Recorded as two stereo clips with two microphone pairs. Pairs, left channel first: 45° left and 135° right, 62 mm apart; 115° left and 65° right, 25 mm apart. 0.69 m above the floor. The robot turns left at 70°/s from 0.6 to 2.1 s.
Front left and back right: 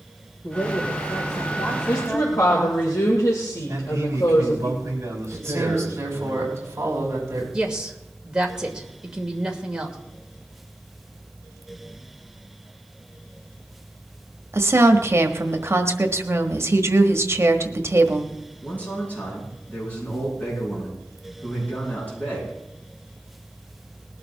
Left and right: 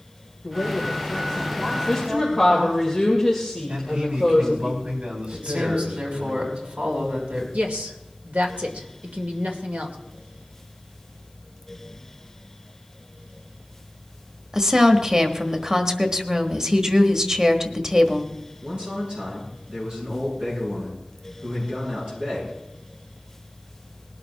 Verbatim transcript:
Mister McCabe resumed his seat at the close of the down the stairs. It seems, therefore, to follow that there... Yes, that's it. It can be nothing else. A sound came from the conscript's room as he drew his chair to the table. Once on a time, there was an old beggar woman who had gone out to beg.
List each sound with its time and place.
0.4 s a woman speaking: 95° left, 3 m; by 2.9 s 10° right, 3 m
1.9 s a woman speaking: 40° left, 2.5 m; by 4.7 s 20° left, 2.5 m
3.7 s a man speaking: 90° right, 5.5 m
5.3 s a man speaking: 90° right, 6 m
7.5 s a woman speaking: 60° right, 2 m
14.5 s a woman speaking: 125° right, 1.4 m
18.6 s a man speaking: 20° right, 9 m